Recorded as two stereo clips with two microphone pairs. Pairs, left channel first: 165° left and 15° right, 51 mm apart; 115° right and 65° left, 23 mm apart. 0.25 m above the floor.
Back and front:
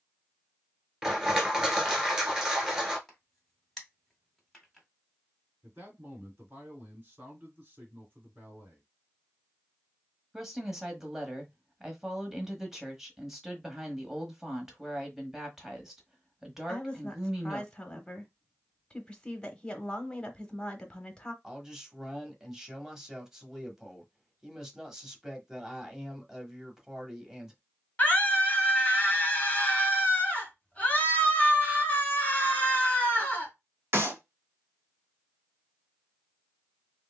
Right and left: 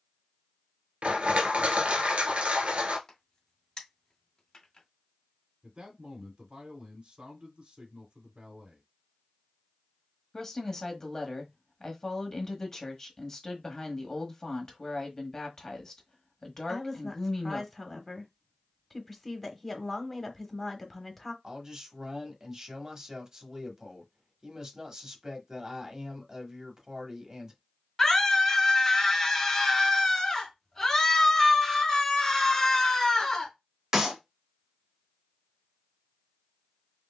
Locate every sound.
1.0 s crushing: 65° left, 1.1 m
3.1 s a crack: 110° right, 1.8 m
5.6 s a man speaking: 35° left, 2 m
10.3 s a woman speaking: 90° right, 1.2 m
16.7 s a woman speaking: 170° right, 1.0 m
21.4 s a man speaking: 55° left, 1.0 m
28.0 s a scream: 160° right, 1.9 m
33.9 s a clap: 5° left, 1.6 m